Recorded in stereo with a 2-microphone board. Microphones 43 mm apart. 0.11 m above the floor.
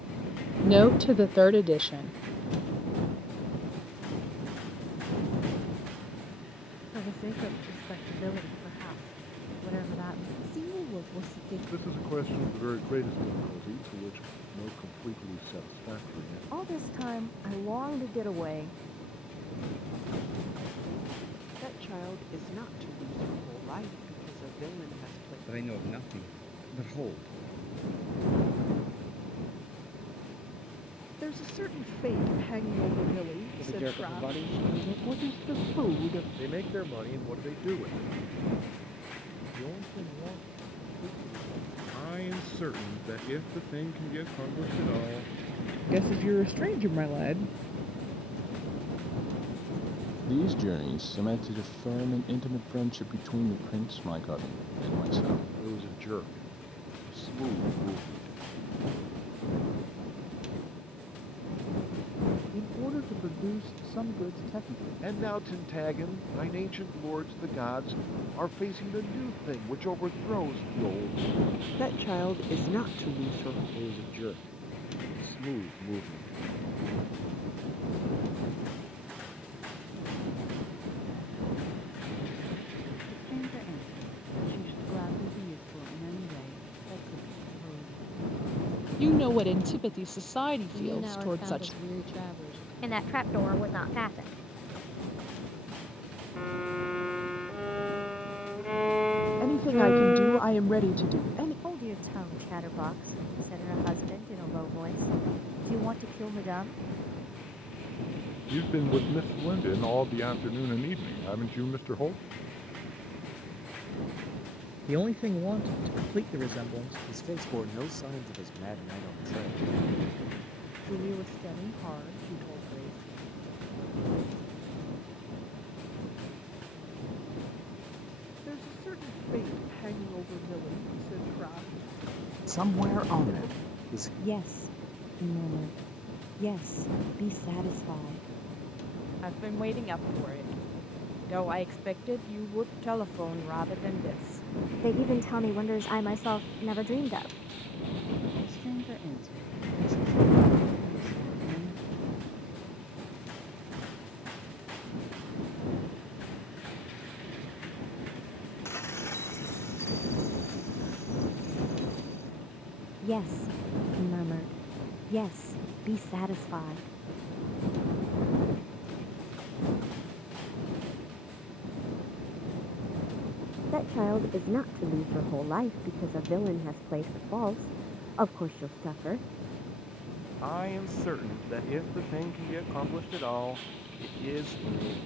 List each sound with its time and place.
0.6 s a woman speaking: 25° right (ahead or behind)
6.9 s a woman speaking: 75° left (ahead or behind)
10.4 s a woman speaking: centre (ahead or behind)
11.7 s a man speaking: 50° left (ahead or behind)
16.5 s a woman speaking: 30° right (ahead or behind)
21.6 s a woman speaking: 15° left (ahead or behind)
25.5 s a man speaking: 15° left (ahead or behind)
31.2 s a woman speaking: 25° left (ahead or behind)
33.6 s a man speaking: 15° left (ahead or behind)
35.0 s a woman speaking: 35° left (ahead or behind)
36.4 s a man speaking: 15° right (ahead or behind)
39.5 s a man speaking: 50° left (ahead or behind)
41.9 s a man speaking: 25° left (ahead or behind)
45.9 s a woman speaking: 35° right (ahead or behind)
50.3 s a man speaking: 5° left (ahead or behind)
55.6 s a man speaking: centre (ahead or behind)
62.5 s a man speaking: 20° left (ahead or behind)
65.0 s a man speaking: 30° left (ahead or behind)
71.8 s a woman speaking: 60° left (ahead or behind)
73.7 s a man speaking: 45° left (ahead or behind)
83.1 s a woman speaking: 45° left (ahead or behind)
89.0 s a woman speaking: 5° left (ahead or behind)
90.7 s a woman speaking: 15° left (ahead or behind)
92.8 s a woman speaking: 15° left (ahead or behind)
96.4 s a violin: 15° right (ahead or behind)
99.4 s a woman speaking: 40° left (ahead or behind)
101.6 s a woman speaking: 40° right (ahead or behind)
108.5 s a man speaking: 80° left
114.9 s a man speaking: 35° right (ahead or behind)
117.1 s a man speaking: 10° left (ahead or behind)
120.9 s a woman speaking: 15° left (ahead or behind)
128.5 s a woman speaking: 25° left (ahead or behind)
132.5 s a woman speaking: 10° right (ahead or behind)
134.2 s a woman speaking: 55° left (ahead or behind)
139.2 s a woman speaking: centre (ahead or behind)
144.8 s a woman speaking: 70° left (ahead or behind)
148.4 s a woman speaking: 15° right (ahead or behind)
158.7 s dishes clattering: 85° left
163.0 s a woman speaking: 15° left (ahead or behind)
173.7 s a woman speaking: 40° right (ahead or behind)
180.4 s a man speaking: 15° left (ahead or behind)